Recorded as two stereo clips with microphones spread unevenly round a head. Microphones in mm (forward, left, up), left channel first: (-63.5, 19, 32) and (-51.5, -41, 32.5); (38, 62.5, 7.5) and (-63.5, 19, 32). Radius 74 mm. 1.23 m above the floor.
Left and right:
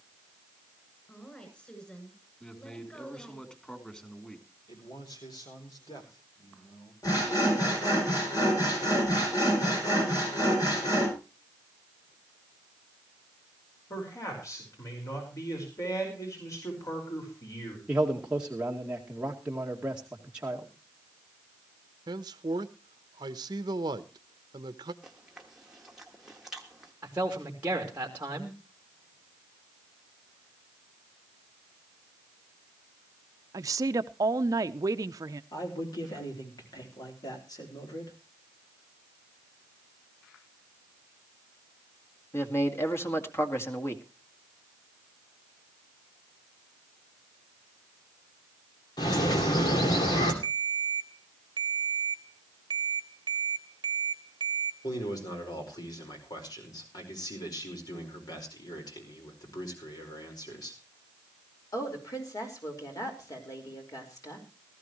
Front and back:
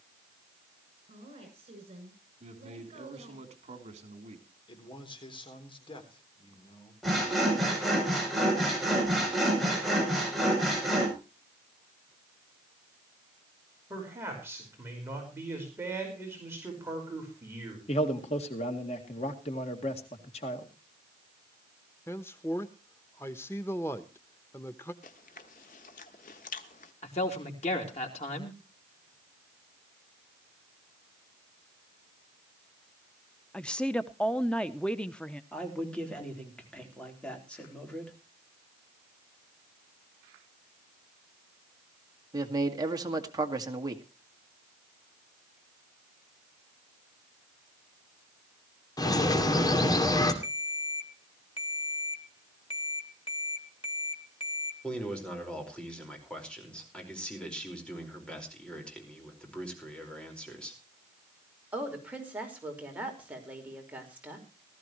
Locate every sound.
1.1 s a woman speaking: 170° left, 8 m
2.4 s a man speaking: 175° left, 3.5 m
4.7 s a man speaking: 65° left, 3.5 m
7.0 s sawing: 115° left, 8 m
13.9 s a man speaking: 135° left, 5.5 m
17.9 s a man speaking: straight ahead, 2 m
22.1 s a man speaking: 50° right, 0.9 m
25.0 s chewing: 5° left, 1.2 m
27.0 s a man speaking: 5° right, 3 m
33.5 s a woman speaking: 50° right, 0.7 m
35.5 s a man speaking: 100° left, 4 m
42.3 s a man speaking: 145° left, 2 m
49.0 s a bird: 80° left, 2.5 m
50.4 s a ringtone: 40° right, 1.2 m
54.8 s a man speaking: 105° left, 5 m
61.7 s a woman speaking: 125° left, 5 m